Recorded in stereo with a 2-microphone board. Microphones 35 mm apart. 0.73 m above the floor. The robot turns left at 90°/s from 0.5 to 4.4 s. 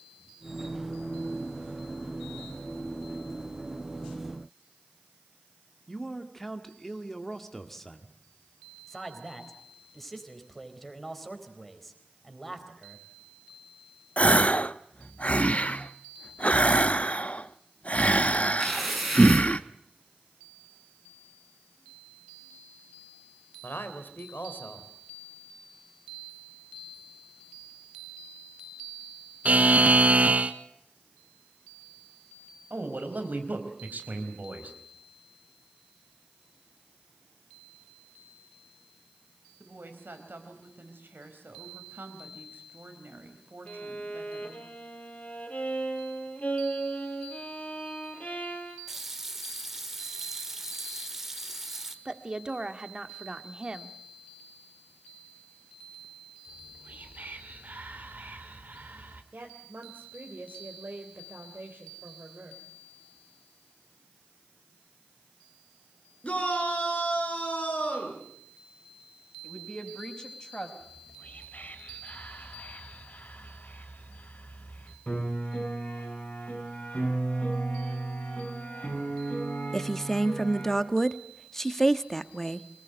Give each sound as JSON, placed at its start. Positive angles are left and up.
{"t": 5.9, "sound": "a man speaking", "side_deg": 5, "distance_m": 1.9}
{"t": 8.9, "sound": "a man speaking", "side_deg": 5, "distance_m": 4.0}
{"t": 14.2, "sound": "a gasp", "side_deg": 40, "distance_m": 0.7}
{"t": 18.6, "sound": "tearing paper", "side_deg": 0, "distance_m": 8.0}
{"t": 23.6, "sound": "a man speaking", "side_deg": 75, "distance_m": 3.5}
{"t": 29.4, "sound": "a buzzer", "side_deg": -40, "distance_m": 1.3}
{"t": 32.7, "sound": "a man speaking", "side_deg": -50, "distance_m": 4.5}
{"t": 39.6, "sound": "a woman speaking", "side_deg": -80, "distance_m": 5.0}
{"t": 43.7, "sound": "a violin", "side_deg": 45, "distance_m": 3.0}
{"t": 48.9, "sound": "a running tap", "side_deg": -10, "distance_m": 1.8}
{"t": 52.0, "sound": "a woman speaking", "side_deg": -25, "distance_m": 1.8}
{"t": 56.5, "sound": "whispering", "side_deg": -55, "distance_m": 2.0}
{"t": 59.3, "sound": "a woman speaking", "side_deg": -70, "distance_m": 3.5}
{"t": 66.2, "sound": "a shout", "side_deg": 35, "distance_m": 8.5}
{"t": 69.4, "sound": "a woman speaking", "side_deg": 20, "distance_m": 4.5}
{"t": 70.8, "sound": "whispering", "side_deg": 45, "distance_m": 3.0}
{"t": 75.1, "sound": "a piano", "side_deg": 35, "distance_m": 8.0}
{"t": 79.7, "sound": "a woman speaking", "side_deg": 10, "distance_m": 1.1}